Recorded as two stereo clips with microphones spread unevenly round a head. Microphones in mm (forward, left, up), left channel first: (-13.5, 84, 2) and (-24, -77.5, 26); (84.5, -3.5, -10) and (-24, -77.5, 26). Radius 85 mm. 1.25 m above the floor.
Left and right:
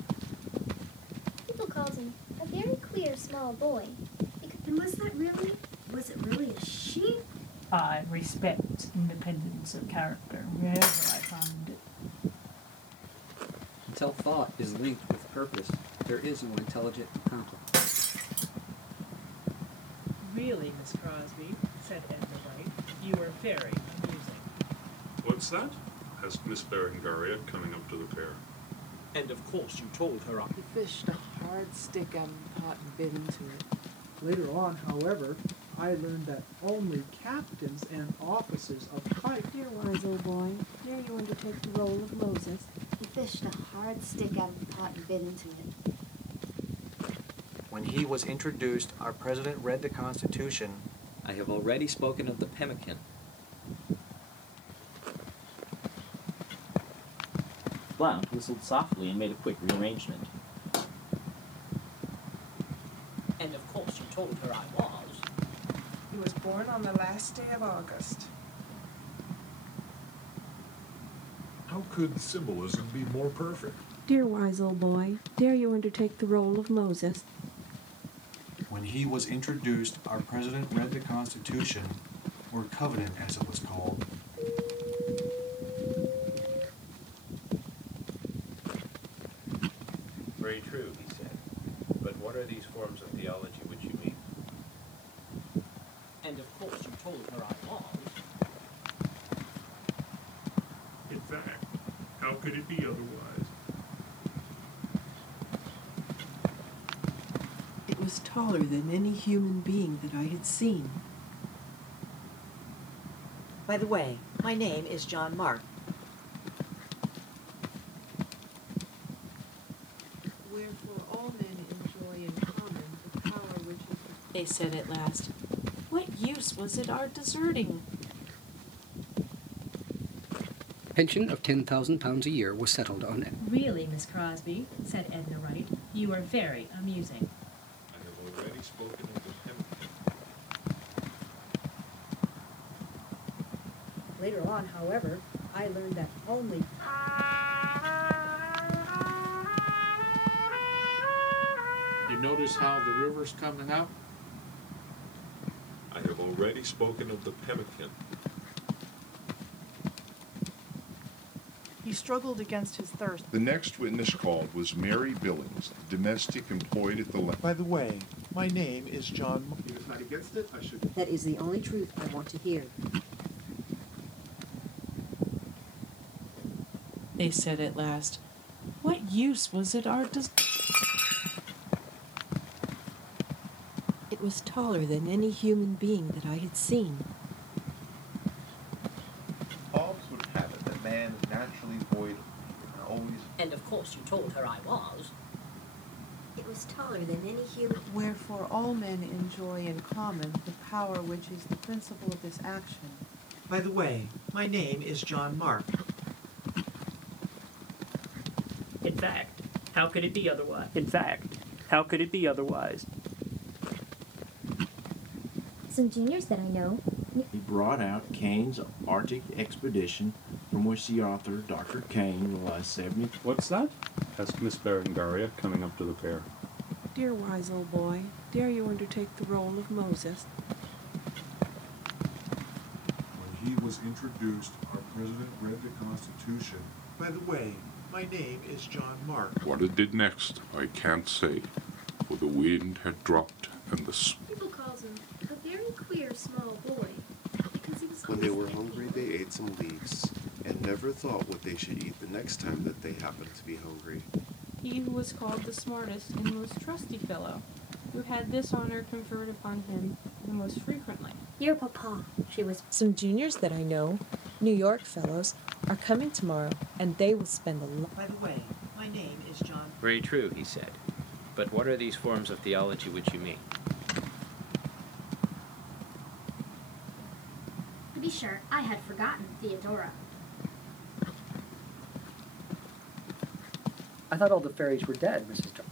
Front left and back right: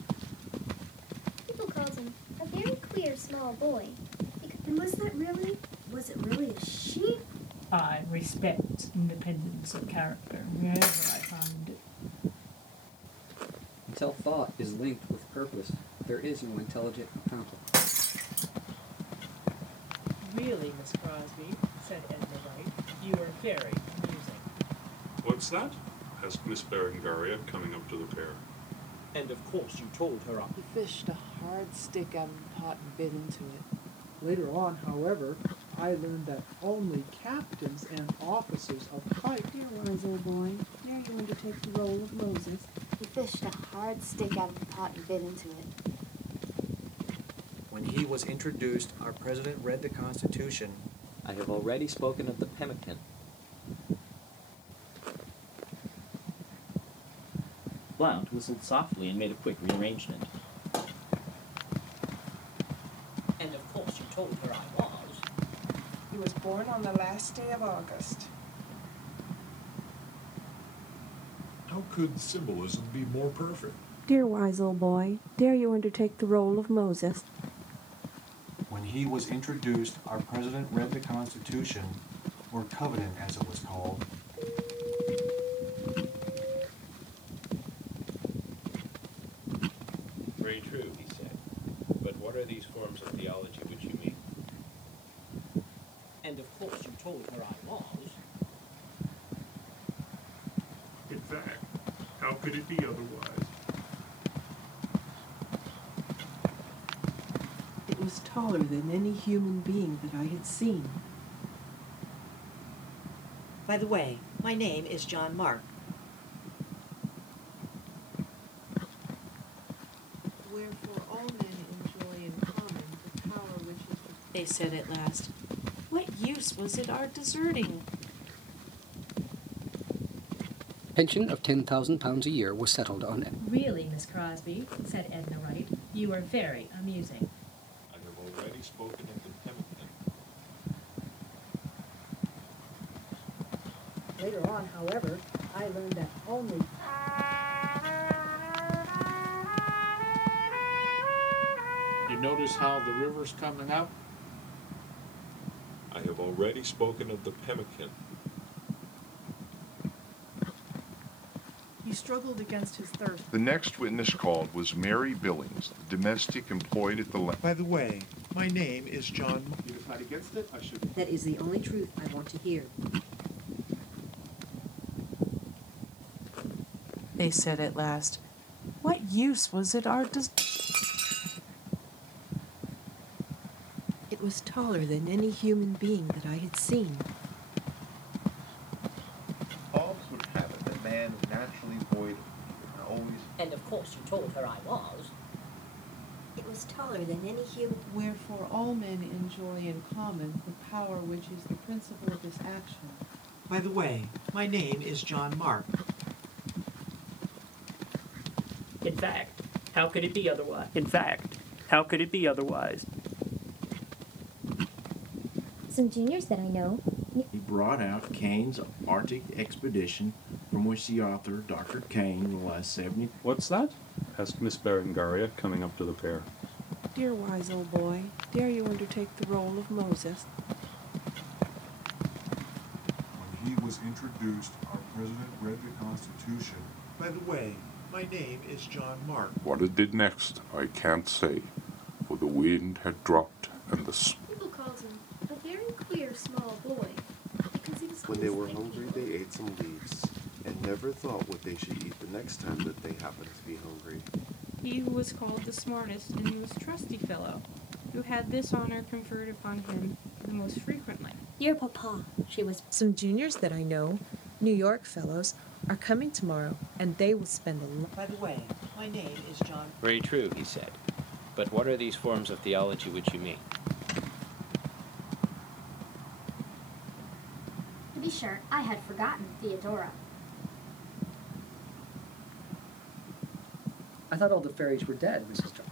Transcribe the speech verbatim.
People called him a very queer small boy. And was that really, was it really a sheep? I respect independence of character wherever I find it. Until thought is linked with purpose, there is no intelligent conflict. Really, Miss Crosby, said Edna Wright, you are very amusing. What's that? Asked Miss Berengaria, coming up to the pair. And of course you told her I... He fished a hard stick out of the pot and bit into it. Later on, however, I learned that only captains and officers of Pike... You're wise, old boy. You're going to take the role of Moses. He fished a hard stick out of the pot and bit into it. When he was introduced, our president read the Constitution. I have already spoken of the pemmican. Blount whistled softly and made a quick rearrangement. And of course you told her I was. He was born on the last day of August. How could symbolism be more perfect? Dear wise old boy, dare you undertake the role of Moses? When he was introduced, our president read the Constitution, or Covenant as it was called. Very true, he said. But what are these forms of theology which you mean? And of course you told her I was. In fact, how could it be otherwise? It was taller than any human being that I had seen. By the way, my name is John Mark. Wherefore all men enjoy in common the power which is... They said at last, what use was it our deserting? Pension of ten thousand pounds a year was settled on it. Really, Miss Crosby, said Edna Wright, you are very amusing. I have already spoken of the pemmican. Later on, however, I learned that only... You notice how the river's coming up? I have already spoken of the pemmican. He struggled against his thirst. The next witness called was Mary Billings, the domestic employed at the... By the way, my name is John... If not against it, I should... That is the only truth I want to hear. They said at last, what use was it our... Des it was taller than any human being that I had seen. Hobbes would have it that man is naturally void of fear, and always... And of course you told her I was. It was taller than any human... Wherefore all men enjoy in common the power which is the principle of this action. By the way, my name is John Mark. In fact, how could it be otherwise? In fact, how could it be otherwise? Some juniors that I know. He brought out Kane's Arctic expedition, from which the author, Doctor Kane, will last seventy... What's that? Asked Miss Berengaria, coming up to the pair. Dear wise old boy, dare you undertake the role of Moses? When he was introduced, our president read the Constitution. By the way, my name is John Mark. What it did next, I can't say, for the wind had dropped and the... People called him a very queer small boy, because he was... When they were hungry, they ate some leaves, and never thought what they should eat the next time that they happened to be hungry. He who was called the smartest and most trusty fellow, who had this honor conferred upon him the most frequently. Your papa, she was... Some juniors that I know, New York fellows, are coming tomorrow, and they will spend a lot... By the way, my name is John... Very true, he said. But what are these forms of theology which you mean? To be sure, I had forgotten Theodora. I thought all the fairies were dead, Missus Johnson.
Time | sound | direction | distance
1.5 | a woman speaking | 45° left | 2.5 m
4.7 | a woman speaking | 80° right | 7 m
7.7 | a woman speaking | 25° left | 2.5 m
10.8 | breaking glass | 45° left | 2.5 m
13.9 | a man speaking | 70° left | 1.0 m
17.7 | breaking glass | 85° right | 3 m
20.2 | a woman speaking | 90° right | 6 m
25.2 | a man speaking | 105° right | 5 m
29.1 | a man speaking | 70° left | 1.6 m
30.6 | a woman speaking | 110° right | 0.9 m
34.2 | a woman speaking | 105° right | 1.2 m
39.5 | a woman speaking | 70° left | 1.9 m
43.0 | a woman speaking | 70° right | 2 m
47.7 | a man speaking | straight behind | 1.0 m
51.2 | a man speaking | 95° left | 0.9 m
58.0 | a man speaking | 20° left | 0.8 m
59.7 | an explosion | 110° left | 1.6 m
63.4 | a man speaking | 35° left | 2.5 m
66.1 | a woman speaking | 110° right | 3 m
71.7 | a man speaking | 10° left | 2 m
74.1 | a woman speaking | 70° right | 0.5 m
78.7 | a man speaking | 115° left | 2.5 m
84.4 | an alarm | 70° right | 4 m
90.4 | a man speaking | 15° left | 2 m
96.2 | a man speaking | 30° left | 2.5 m
101.1 | a man speaking | 75° right | 5 m
107.9 | a woman speaking | 130° left | 1.4 m
113.7 | a man speaking | 20° left | 1.6 m
120.4 | a woman speaking | 120° right | 3 m
124.3 | a woman speaking | 30° left | 1.3 m
131.0 | a man speaking | 85° right | 0.7 m
133.4 | a woman speaking | 55° left | 2.5 m
137.9 | a man speaking | 105° right | 5.5 m
144.2 | a woman speaking | 110° left | 2.5 m
146.8 | a trumpet | 85° left | 2 m
152.1 | a man speaking | 110° right | 2.5 m
155.9 | a man speaking | 100° right | 1.7 m
161.8 | a woman speaking | straight behind | 0.9 m
163.3 | a man speaking | 45° right | 0.9 m
167.4 | a man speaking | 20° left | 0.6 m
169.6 | a man speaking | 105° right | 7 m
171.0 | a woman speaking | 165° right | 1.0 m
177.2 | a woman speaking | 35° right | 0.9 m
180.4 | dishes clattering | 170° left | 0.7 m
184.1 | a woman speaking | 150° right | 0.6 m
189.7 | a man speaking | 130° right | 1.8 m
193.4 | a man speaking | 85° left | 2 m
196.4 | a woman speaking | 100° right | 5 m
197.9 | a woman speaking | 160° left | 1.1 m
203.5 | a man speaking | 95° right | 4 m
208.8 | a man speaking | 90° right | 4.5 m
210.8 | a man speaking | 15° right | 0.6 m
215.7 | a woman speaking | 110° right | 0.7 m
217.3 | a man speaking | 35° left | 1.3 m
223.2 | a man speaking | 20° right | 0.7 m
226.9 | a woman speaking | 115° right | 0.6 m
233.2 | a man speaking | 80° right | 6 m
237.0 | a man speaking | 120° right | 4 m
239.4 | a man speaking | 75° right | 1.0 m
244.3 | a woman speaking | 100° right | 7.5 m
248.1 | a man speaking | 100° left | 0.9 m
254.6 | a woman speaking | 20° left | 0.9 m
261.4 | a woman speaking | 15° right | 1.8 m
262.7 | a woman speaking | 150° right | 0.6 m
268.0 | a man speaking | 90° right | 5 m
269.8 | a man speaking | 110° right | 0.7 m
273.9 | snoring | 85° left | 1.5 m
277.9 | a woman speaking | 85° right | 6.5 m
284.1 | a man speaking | 175° right | 1.1 m